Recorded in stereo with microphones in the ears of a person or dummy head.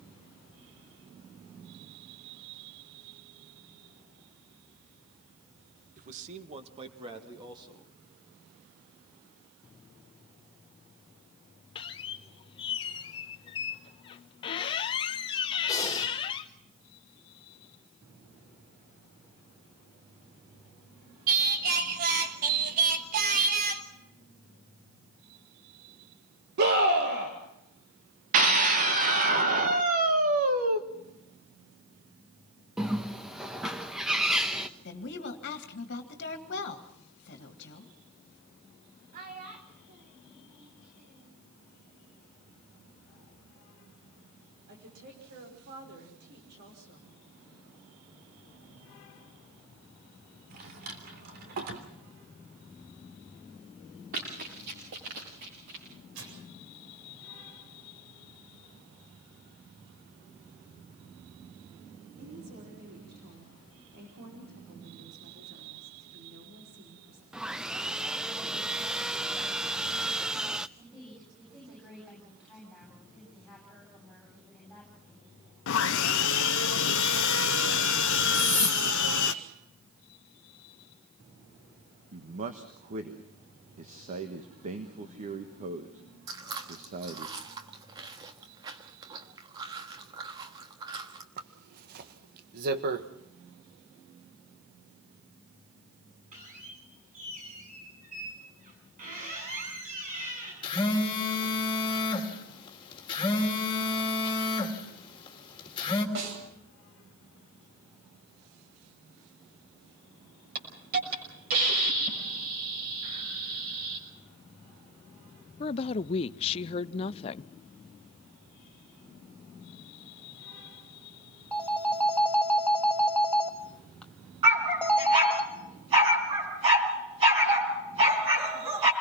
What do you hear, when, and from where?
6.0 s a man speaking: 50° right (ahead or behind), 1.6 m; by 7.9 s 25° right (ahead or behind), 4 m
11.8 s a squeak: 30° left (ahead or behind), 0.5 m
15.7 s breathing: 15° left (ahead or behind), 3.5 m
21.3 s singing: 50° right (ahead or behind), 1.4 m
26.6 s a scream: 60° right (ahead or behind), 2.0 m
28.3 s a scream: 45° right (ahead or behind), 1.0 m
32.8 s a bird: 5° right (ahead or behind), 1.1 m
34.9 s a woman speaking: 55° left (ahead or behind), 1.9 m
39.1 s a child speaking: 45° right (ahead or behind), 3 m
44.7 s a woman speaking: 55° right (ahead or behind), 5.5 m
50.5 s a drawer: 50° right (ahead or behind), 2.5 m
54.1 s running footsteps: 55° right (ahead or behind), 7.5 m; by 55.9 s 60° right (ahead or behind), 8 m
56.1 s tearing paper: 70° right (ahead or behind), 7.5 m
62.2 s a woman speaking: 50° right (ahead or behind), 4.5 m
67.3 s sawing: centre (ahead or behind), 0.5 m
70.8 s a woman speaking: centre (ahead or behind), 8 m
75.7 s sawing: 75° left (ahead or behind), 0.7 m
78.3 s a whoosh: 40° left (ahead or behind), 1.6 m
82.1 s a man speaking: 40° right (ahead or behind), 1.3 m
86.3 s chewing: 25° right (ahead or behind), 1.2 m
91.4 s a zipper: 55° right (ahead or behind), 1.4 m
96.3 s a squeak: 45° right (ahead or behind), 7.5 m
100.6 s a phone buzzing: 25° left (ahead or behind), 2.5 m
106.2 s a snare drum: 70° right (ahead or behind), 7.5 m
110.5 s a hiss: 50° right (ahead or behind), 5.5 m
115.6 s a woman speaking: 30° left (ahead or behind), 0.5 m
121.5 s a phone ringing: 5° left (ahead or behind), 1.1 m
124.4 s a dog barking: 35° right (ahead or behind), 4 m